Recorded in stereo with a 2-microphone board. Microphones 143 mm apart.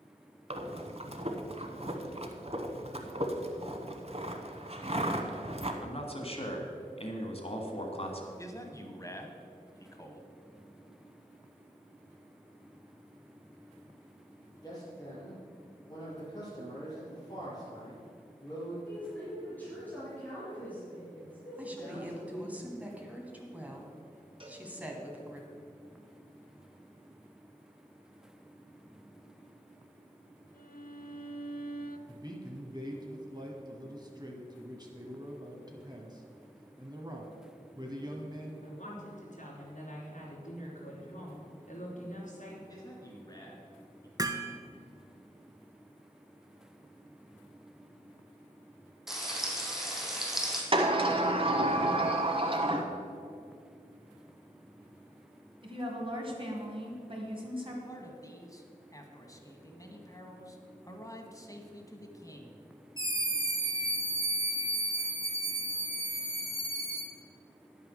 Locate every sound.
0.5 s breathing: 45° right (ahead or behind), 0.9 m
5.8 s a man speaking: 45° left (ahead or behind), 1.6 m
8.4 s a man speaking: 20° left (ahead or behind), 1.0 m
14.6 s a man speaking: 25° left (ahead or behind), 4.5 m
18.9 s a woman speaking: 10° left (ahead or behind), 4 m
21.6 s a woman speaking: 10° right (ahead or behind), 1.7 m
24.4 s a cowbell: 40° right (ahead or behind), 2 m
30.5 s a violin: 80° left, 0.5 m
32.1 s a man speaking: 30° right (ahead or behind), 1.3 m
38.6 s a woman speaking: 60° left (ahead or behind), 3 m
42.7 s a man speaking: 25° left (ahead or behind), 3 m
44.2 s hammering: 25° right (ahead or behind), 0.7 m
49.1 s frying: 5° right (ahead or behind), 1.8 m
50.7 s a sliding door: 40° right (ahead or behind), 1.0 m
55.6 s a woman speaking: 40° right (ahead or behind), 1.9 m
57.9 s a man speaking: 25° left (ahead or behind), 1.2 m
63.0 s a scream: 25° right (ahead or behind), 4 m